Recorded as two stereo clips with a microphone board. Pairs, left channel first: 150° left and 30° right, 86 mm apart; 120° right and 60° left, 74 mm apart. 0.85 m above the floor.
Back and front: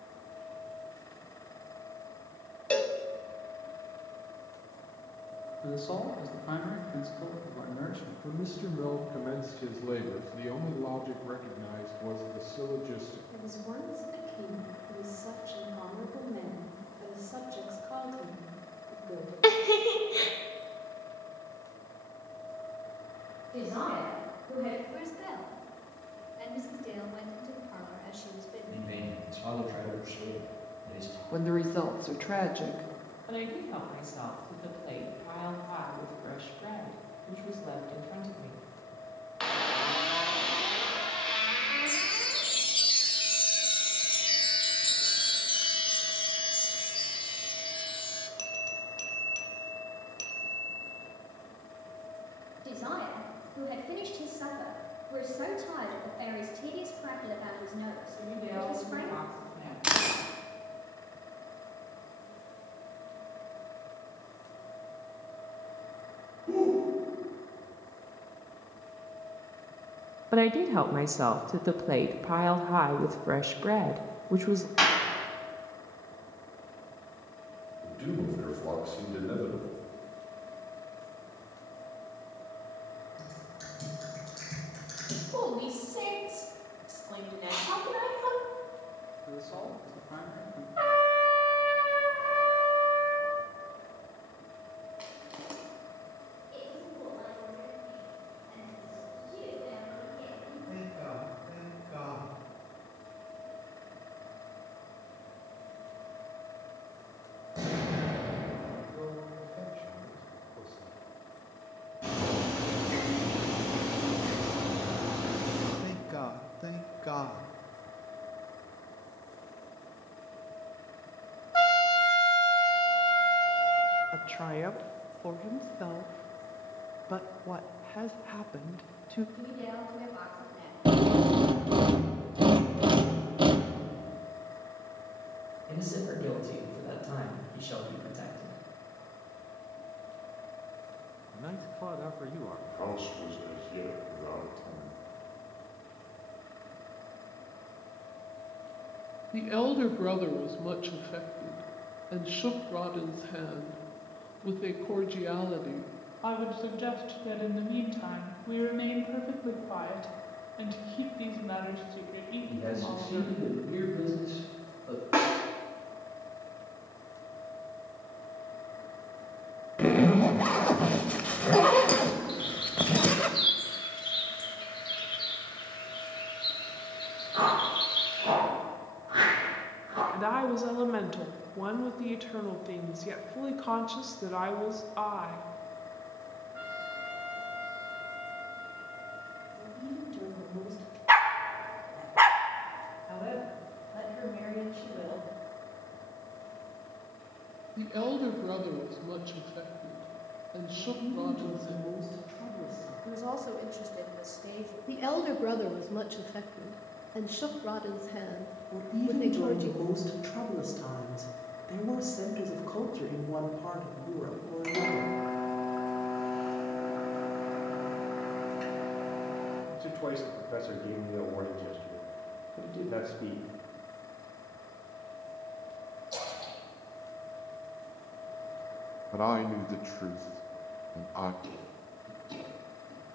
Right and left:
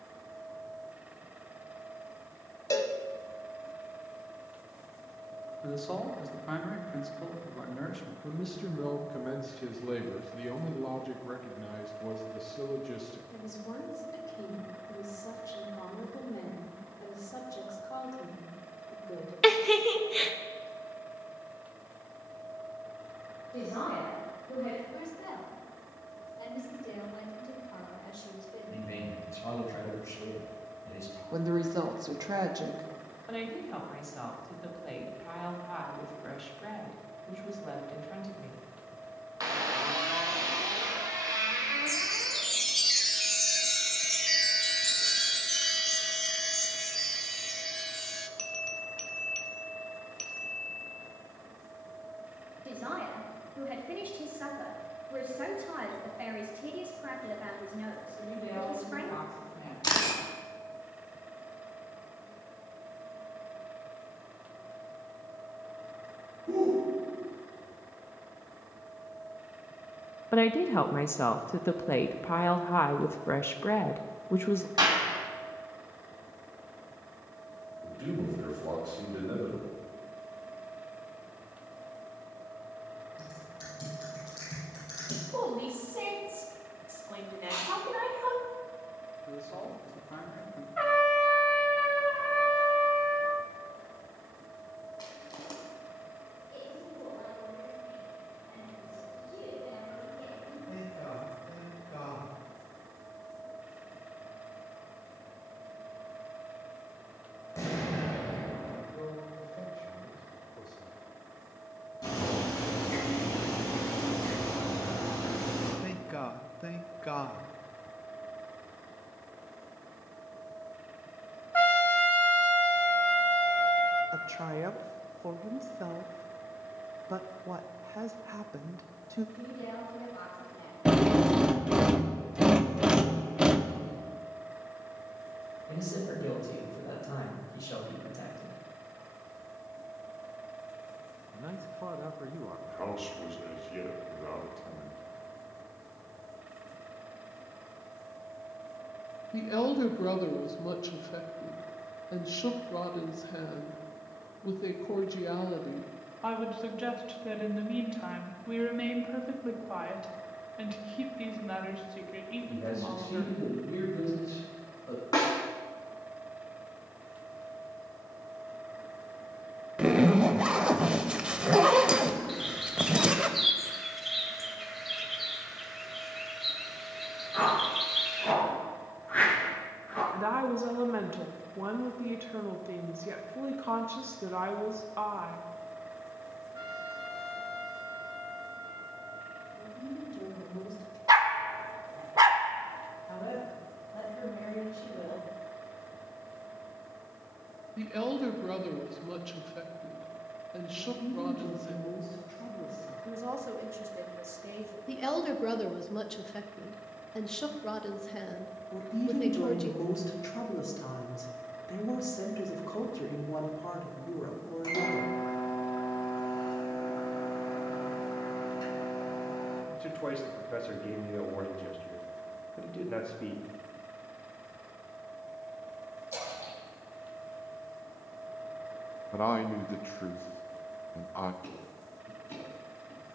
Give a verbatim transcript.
The salt is the primary principle of our nourishment. When Mister Milk commenced his labors, the only logic recognized was the syllogistic. There was once a king who was such an honorable man that his subjects called him the Good. His Honor, who had Where's Belle? And Missus Dale went into the parlor as she was bidden. In vain, his father tried to persuade her. When the results are tragic. But I did help myself to the plate piled high with fresh bread, which was left in front of me. Desire, who had finished his supper, grew so tired of the fairy's tedious prattle about his nose that he sprang... But I did help myself to the plate piled high with fresh bread, which was... The doom of their flock seemed inevitable. Holy saints! Exclaimed Annette. How can I help? The salt is the primary principle. Thank God, thank God. Your affectionate Pussy. Thank God, thank God. A triumph for himself, but what has happened to... Can you get out to my box of Innocent or guilty, for that time he shall be protected. Night's caught up where you are. The house was as yet without a tenant. The elder brother was much affected, and shook Robin's hand with a cordiality. I would suggest that in the meantime we remain perfectly quiet and keep these matters secret even from Oliver. He has succeeded in the mere business of... And I was elemental, one with the eternal things, yet fully conscious that I was I. However, let her marry if she will. The elder brother was much affected, and shook Robin's hand. He was also interested in the stage. The elder brother was much affected, and shook Robin's hand with a cordial. Most troublous times, there were centers of culture in one part of Europe or another. Once or twice the professor gave me a warning gesture, but he did not speak. But I knew the truth, and I...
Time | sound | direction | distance
2.7 | a cowbell | 140° right | 1.0 m
5.6 | a man speaking | 150° left | 1.6 m
8.2 | a man speaking | 160° left | 1.0 m
13.3 | a woman speaking | 85° right | 2.5 m
19.4 | a giggle | 150° left | 0.8 m
23.5 | a man speaking | 110° right | 3 m
24.9 | a woman speaking | 120° right | 2.5 m
28.7 | a man speaking | 75° right | 3.5 m
31.3 | a woman speaking | 80° left | 0.9 m
33.3 | a woman speaking | 150° left | 2.5 m
39.4 | a squeak | 70° left | 1.3 m
41.9 | a chime | 155° left | 0.7 m
48.4 | a bell | 40° right | 0.8 m
52.6 | a man speaking | 5° right | 2 m
58.2 | a woman speaking | 95° right | 4.5 m
59.8 | a camera shutter | 110° right | 1.4 m
66.5 | a shout | 45° left | 1.1 m
70.3 | a woman speaking | 75° right | 0.5 m
74.8 | a clap | 60° left | 3.5 m
77.8 | a man speaking | 50° left | 3 m
83.2 | typing on a keyboard | 125° right | 5 m
85.3 | a woman speaking | straight ahead | 2 m
87.4 | chewing | 155° right | 4 m
89.3 | a man speaking | 165° right | 1.9 m
90.8 | a trumpet | 45° right | 1.9 m
95.0 | crushing | 105° right | 2 m
96.5 | a woman speaking | 130° right | 3.5 m
100.7 | a man speaking | 95° right | 5 m
107.5 | an explosion | 75° right | 3.5 m
108.9 | a man speaking | 110° right | 2.5 m
112.0 | boiling | 145° right | 4.5 m
115.8 | a man speaking | 170° left | 0.7 m
121.5 | a trumpet | 175° left | 1.1 m
124.1 | a woman speaking | 80° left | 0.6 m
129.3 | a woman speaking | 125° right | 4.5 m
130.8 | a drill | 20° right | 0.6 m
135.7 | a man speaking | 150° right | 4 m
141.3 | a man speaking | 25° left | 0.8 m
142.7 | a man speaking | 150° left | 1.8 m
149.3 | a woman speaking | 140° right | 0.9 m
156.2 | a woman speaking | 135° left | 1.4 m
162.5 | a man speaking | 155° right | 5 m
165.1 | a snare drum | 95° right | 4 m
169.8 | a zipper | 115° left | 0.6 m
172.3 | a bird | 145° left | 1.1 m
177.3 | a whoosh | 50° right | 2.5 m
180.1 | a woman speaking | 60° left | 0.9 m
186.5 | a trumpet | 35° left | 2 m
189.6 | a woman speaking | 115° right | 2 m
191.1 | a dog barking | 30° left | 0.9 m
193.1 | a woman speaking | 140° right | 5 m
197.8 | a woman speaking | 25° right | 1.2 m
200.8 | a woman speaking | 125° right | 1.4 m
203.1 | a woman speaking | 15° left | 1.2 m
204.9 | a woman speaking | 165° left | 0.9 m
208.7 | a woman speaking | 160° right | 1.7 m
214.6 | a microwave | 125° right | 1.7 m
219.7 | a man speaking | 165° left | 1.6 m
226.1 | a splash | 5° left | 3.5 m
229.1 | a man speaking | 165° right | 0.6 m
231.4 | ticking | 65° right | 3 m